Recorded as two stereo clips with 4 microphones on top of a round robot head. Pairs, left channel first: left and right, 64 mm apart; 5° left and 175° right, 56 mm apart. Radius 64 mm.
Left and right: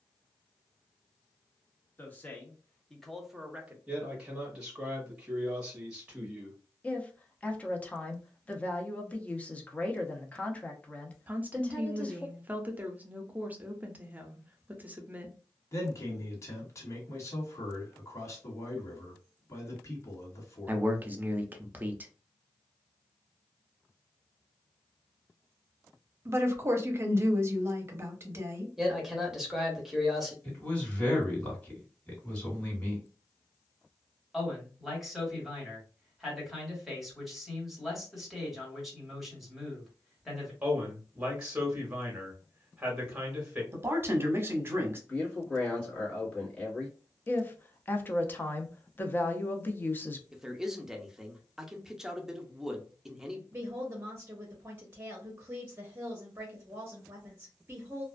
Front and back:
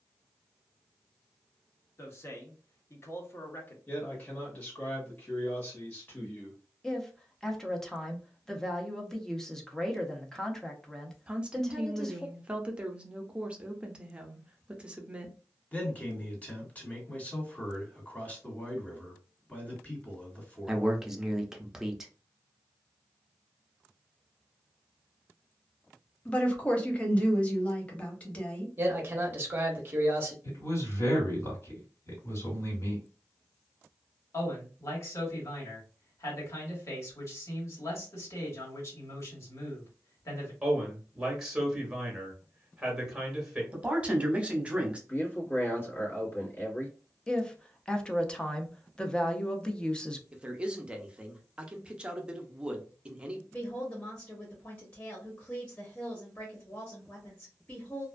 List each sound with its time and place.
2.0 s a man speaking: 35° left, 1.2 m; by 3.8 s 30° right, 0.9 m
3.9 s a man speaking: 25° right, 1.2 m
6.8 s a woman speaking: 70° left, 0.7 m
11.3 s a woman speaking: 125° right, 0.6 m
15.7 s a man speaking: 60° left, 1.6 m
20.7 s a man speaking: 105° right, 0.6 m
26.2 s a woman speaking: 55° right, 0.8 m
28.8 s a man speaking: 170° right, 0.7 m
30.4 s a man speaking: 25° left, 1.9 m
34.3 s a man speaking: 5° right, 1.6 m
40.6 s a man speaking: 115° right, 1.0 m
43.7 s a man speaking: 120° right, 0.8 m
45.1 s a man speaking: 20° left, 1.4 m
47.3 s a woman speaking: 65° left, 0.6 m
50.3 s a man speaking: 155° right, 0.6 m
53.5 s a woman speaking: 40° right, 0.9 m